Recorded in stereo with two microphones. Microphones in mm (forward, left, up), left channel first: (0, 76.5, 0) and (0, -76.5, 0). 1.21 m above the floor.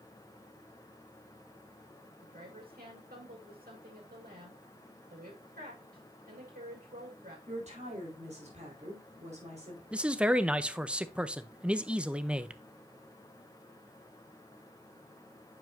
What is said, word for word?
The driver's hand fumbled with something at the lamp, the whip cracked, and the carriage rolled rapidly. You're tired, Missus Packard, was my sub- This is very nice for a sick person, and is easily made.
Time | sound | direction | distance
2.2 | a woman speaking | 85° right | 6 m
7.5 | a woman speaking | 50° right (ahead or behind) | 5 m
9.9 | a man speaking | 5° right (ahead or behind) | 0.7 m